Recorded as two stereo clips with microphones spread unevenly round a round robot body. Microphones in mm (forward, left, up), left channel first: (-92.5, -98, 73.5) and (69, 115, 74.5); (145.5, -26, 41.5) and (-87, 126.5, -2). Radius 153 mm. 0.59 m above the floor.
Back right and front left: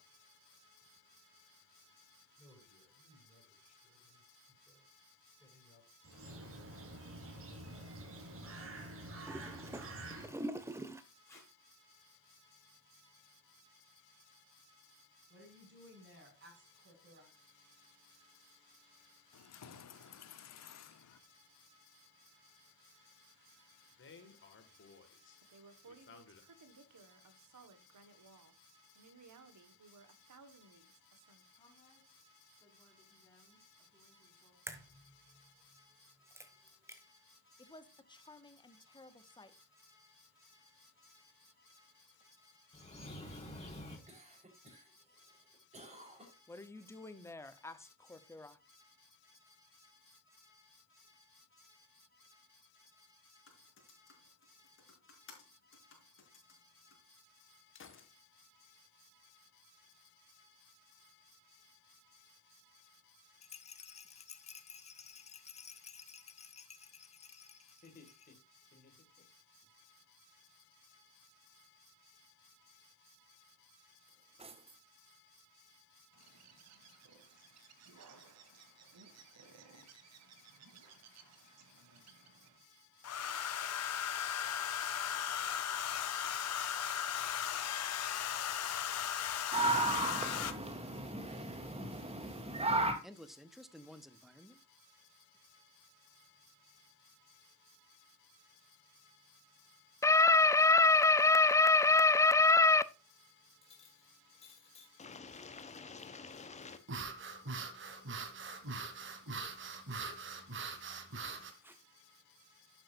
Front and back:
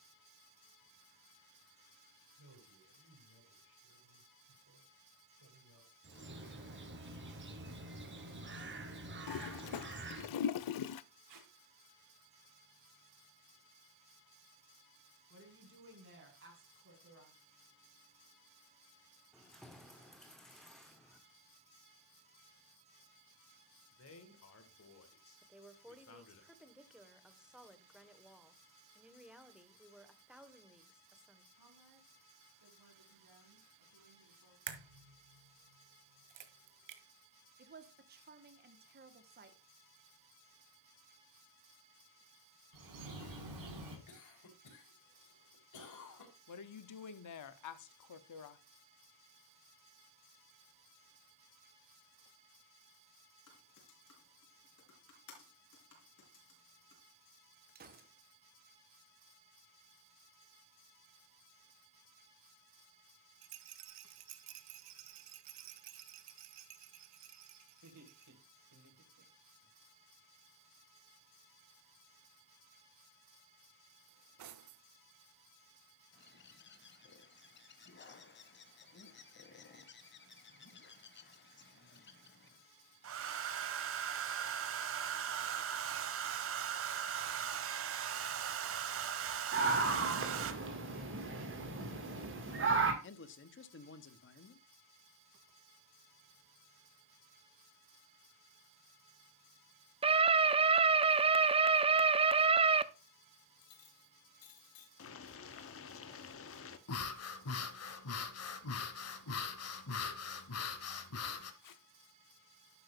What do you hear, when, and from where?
2.4 s a man speaking: 140° left, 6 m
6.0 s a bird: 95° left, 2.5 m
9.3 s a toilet flushing: 30° right, 0.6 m
11.3 s tape being pulled: 155° left, 5.5 m
15.3 s a woman speaking: 100° left, 6 m
19.3 s keys jangling: 125° right, 1.2 m
23.9 s a man speaking: 80° right, 2 m
25.4 s a woman speaking: 65° left, 1.8 m
31.5 s a woman speaking: 160° left, 5.5 m
34.7 s a crack: 135° left, 1.6 m
37.6 s a woman speaking: 165° left, 1.5 m
42.7 s a bird: 165° left, 6.5 m
44.1 s a cough: 15° right, 4.5 m
46.5 s a woman speaking: 50° right, 1.0 m
53.5 s typing on a keyboard: 80° right, 4.5 m
57.8 s a gunshot: 165° right, 1.6 m
63.4 s a rattle: 165° left, 0.8 m
67.8 s laughter: 175° left, 2.5 m
74.1 s cutlery clinking: 125° left, 1.0 m
76.1 s a bird: 20° left, 1.5 m
83.0 s a hair dryer: 160° right, 1.1 m
89.5 s a scream: 120° left, 2 m
93.0 s a man speaking: 35° right, 1.1 m
100.0 s a scream: 165° left, 0.7 m
103.6 s a clink: 60° right, 2 m
105.0 s boiling: 70° right, 1.1 m
106.9 s breathing: straight ahead, 1.7 m
111.6 s tape being pulled: 30° right, 1.2 m